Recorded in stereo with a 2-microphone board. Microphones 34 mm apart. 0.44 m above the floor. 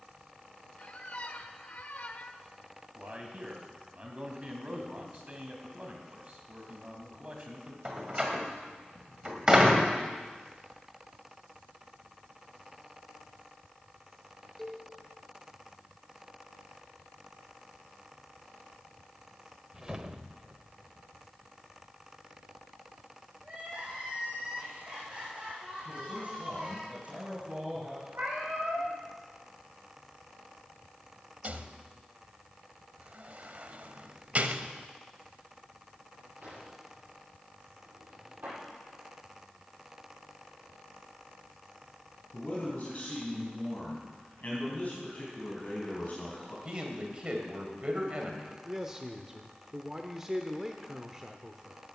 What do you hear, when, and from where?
0.8 s a squeak: 50° left (ahead or behind), 0.9 m
3.0 s a man speaking: 35° right (ahead or behind), 2.5 m
7.8 s a door slam: 25° right (ahead or behind), 2 m
14.6 s a cowbell: 15° left (ahead or behind), 2.5 m
19.7 s a whoosh: 20° right (ahead or behind), 0.5 m
23.4 s crying: 40° right (ahead or behind), 7 m
25.9 s a man speaking: 45° right (ahead or behind), 7.5 m
28.1 s a cat meowing: 75° right (ahead or behind), 7 m
31.4 s a rattle: 50° right (ahead or behind), 0.6 m
36.4 s a drawer: 65° right (ahead or behind), 7.5 m
42.3 s a man speaking: 45° left (ahead or behind), 4 m
46.6 s a man speaking: 30° right (ahead or behind), 2.5 m
48.6 s a man speaking: 15° right (ahead or behind), 0.8 m